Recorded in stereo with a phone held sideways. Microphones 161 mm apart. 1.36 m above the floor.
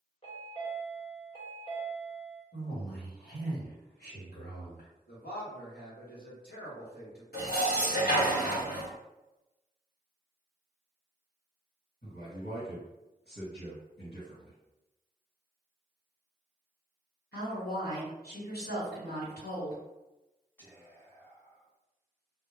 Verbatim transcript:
Oh, my head, she groaned. The Wagner habit is a terrible thing to... I'm glad you like it, said Joe indifferently. How or why, she herself could not have told.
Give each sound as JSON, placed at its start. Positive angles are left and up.
{"t": 0.2, "sound": "a chime", "side_deg": 35, "distance_m": 0.9}
{"t": 2.5, "sound": "a man speaking", "side_deg": 85, "distance_m": 1.3}
{"t": 5.1, "sound": "a man speaking", "side_deg": 80, "distance_m": 1.1}
{"t": 7.3, "sound": "dishes clattering", "side_deg": 75, "distance_m": 1.2}
{"t": 12.0, "sound": "a man speaking", "side_deg": 80, "distance_m": 1.6}
{"t": 17.3, "sound": "a woman speaking", "side_deg": 75, "distance_m": 1.5}
{"t": 20.6, "sound": "whispering", "side_deg": 10, "distance_m": 1.0}